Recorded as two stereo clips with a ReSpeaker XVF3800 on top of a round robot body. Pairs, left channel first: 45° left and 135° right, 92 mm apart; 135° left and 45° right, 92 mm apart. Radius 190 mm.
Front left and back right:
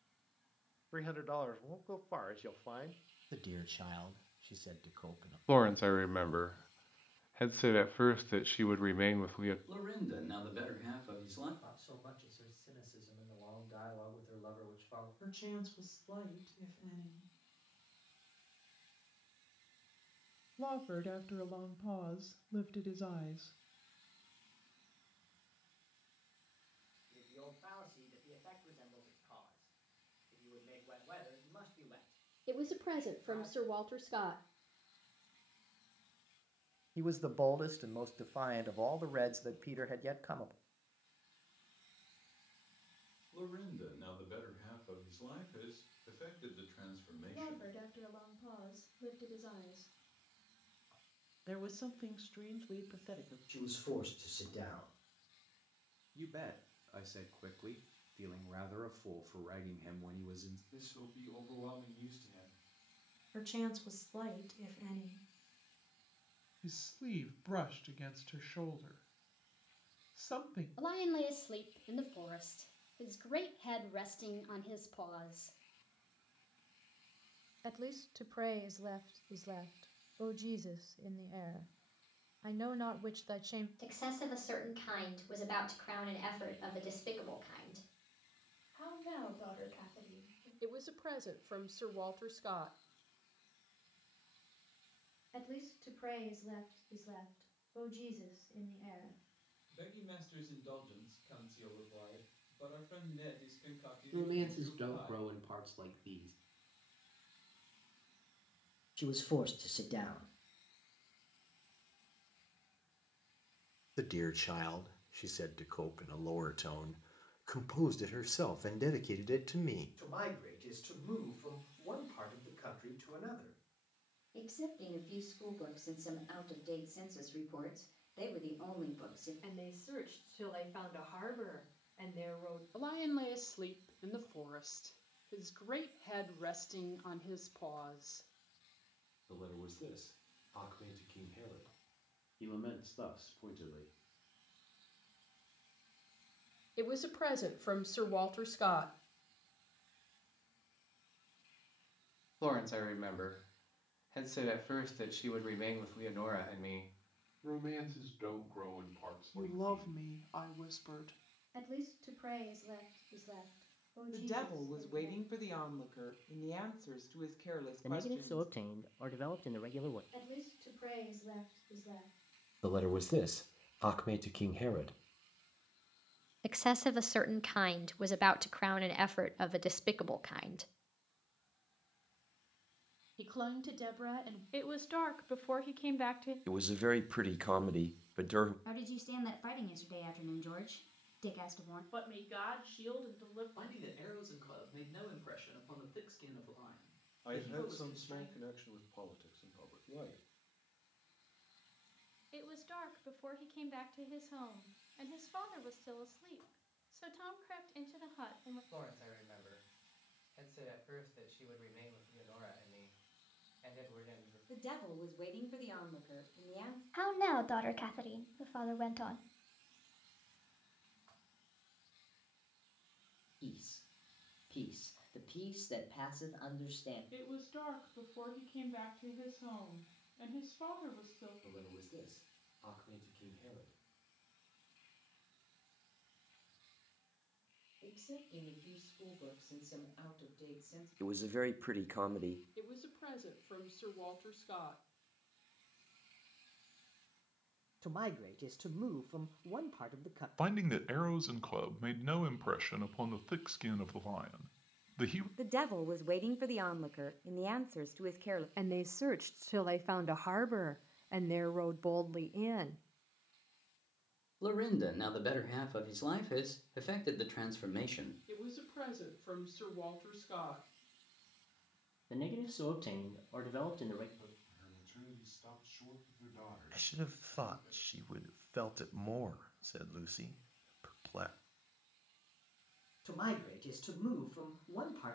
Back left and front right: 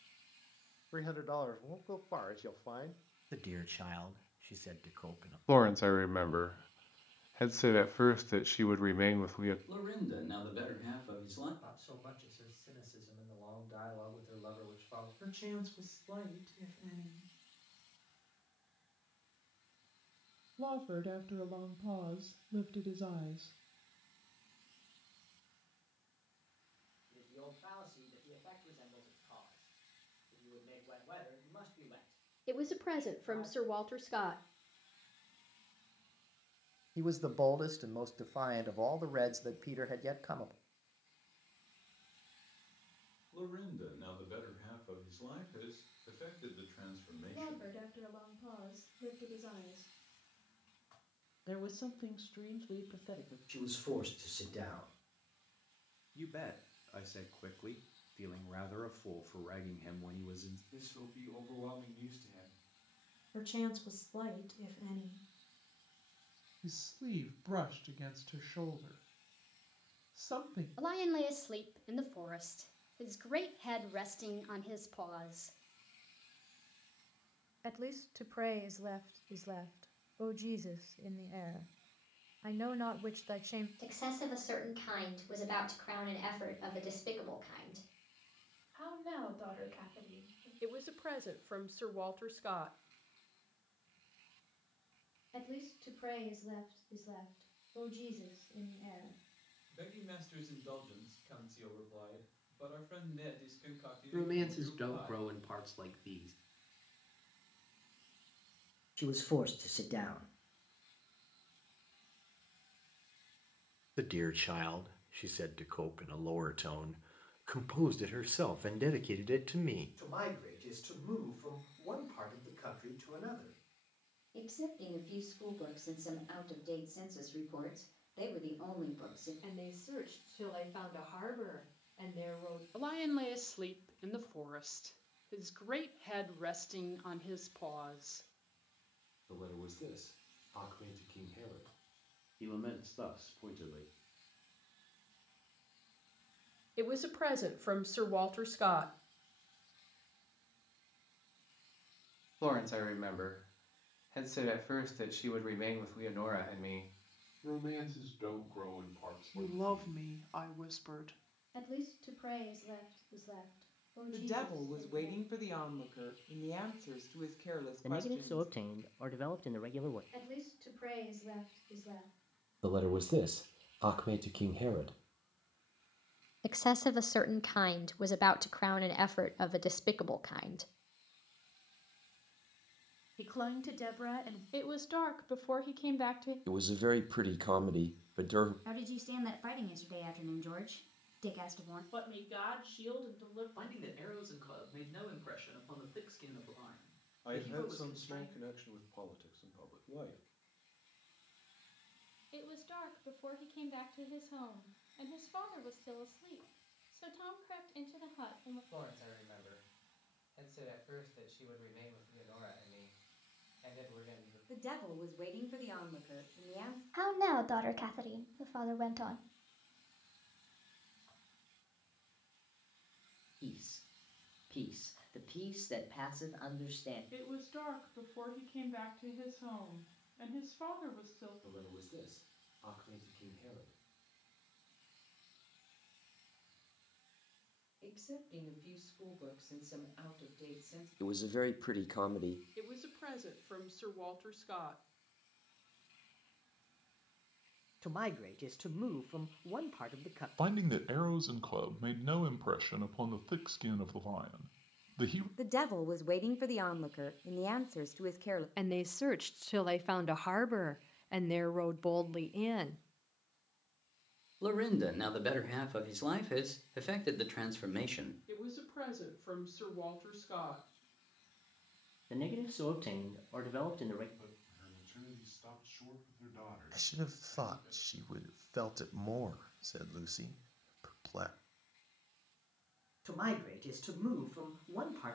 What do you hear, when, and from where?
0.9 s a man speaking: 120° left, 0.8 m
3.3 s a man speaking: 110° right, 0.8 m
5.5 s a man speaking: 105° left, 0.6 m
9.7 s a man speaking: 145° left, 3.5 m
11.6 s a man speaking: 75° left, 4.5 m
15.2 s a woman speaking: 30° left, 5 m
20.6 s a woman speaking: 30° right, 0.7 m
27.1 s a man speaking: 115° left, 4.5 m
32.5 s a woman speaking: 135° right, 0.7 m
37.0 s a man speaking: 80° right, 0.8 m
43.3 s a man speaking: 90° left, 3 m
47.3 s a woman speaking: 80° left, 5.5 m
51.5 s a woman speaking: 130° left, 1.2 m
53.5 s a man speaking: 45° left, 4 m
56.1 s a man speaking: 175° right, 1.1 m
60.7 s a man speaking: 70° left, 6 m
63.3 s a woman speaking: 130° left, 2 m
66.6 s a woman speaking: 20° right, 1.0 m
70.8 s a woman speaking: 45° left, 1.0 m
77.6 s a woman speaking: 100° right, 0.7 m
83.8 s a woman speaking: 90° left, 4 m
88.7 s a woman speaking: 35° left, 3.5 m
90.6 s a woman speaking: 110° right, 0.8 m
95.3 s a woman speaking: 105° left, 3.5 m
99.7 s a man speaking: 45° left, 5 m
104.1 s a man speaking: 140° right, 1.9 m
109.0 s a man speaking: 70° left, 1.0 m
114.0 s a man speaking: 15° left, 1.0 m
120.0 s a man speaking: 75° left, 5.5 m
124.3 s a woman speaking: 90° left, 4 m
129.4 s a woman speaking: 110° left, 4.5 m
132.7 s a woman speaking: 45° left, 1.1 m
139.3 s a man speaking: 80° left, 3 m
142.4 s a man speaking: 55° left, 1.3 m
146.8 s a woman speaking: 10° left, 1.2 m
152.4 s a man speaking: 85° left, 1.9 m
157.4 s a man speaking: 120° left, 3.5 m
159.3 s a woman speaking: 50° left, 1.2 m
161.5 s a woman speaking: 165° left, 2.5 m
164.1 s a woman speaking: 90° left, 1.6 m
167.8 s a man speaking: 85° left, 0.5 m
170.1 s a woman speaking: 55° left, 5 m
172.6 s a man speaking: 25° right, 0.7 m
176.4 s a woman speaking: 145° left, 0.6 m
183.2 s a woman speaking: 170° right, 1.1 m
184.5 s a woman speaking: 115° left, 0.9 m
186.5 s a man speaking: 60° right, 0.6 m
188.7 s a woman speaking: 5° left, 1.6 m
191.9 s a woman speaking: 120° left, 2.5 m
193.6 s a man speaking: 60° left, 5 m
197.2 s a man speaking: 90° left, 1.6 m
202.3 s a woman speaking: 130° left, 1.6 m
208.7 s a man speaking: 110° left, 4.5 m
214.5 s a woman speaking: 70° left, 1.9 m
216.9 s a woman speaking: 15° right, 1.1 m
223.4 s a man speaking: 60° left, 1.6 m
227.1 s a woman speaking: 65° left, 1.9 m
231.4 s a man speaking: 80° left, 3 m
237.8 s a woman speaking: 40° left, 4 m
241.0 s a man speaking: 165° left, 0.7 m
242.6 s a woman speaking: 40° left, 1.2 m
247.8 s a man speaking: 125° right, 0.5 m
250.4 s a man speaking: 55° right, 0.6 m
255.4 s a woman speaking: 175° left, 0.6 m
258.6 s a woman speaking: 135° right, 0.5 m
264.4 s a man speaking: 40° left, 1.4 m
268.3 s a woman speaking: 85° left, 2.5 m
272.1 s a man speaking: 65° left, 1.3 m
274.2 s a man speaking: 65° left, 6.5 m
276.7 s a man speaking: 80° right, 0.8 m
283.1 s a man speaking: 20° left, 2.5 m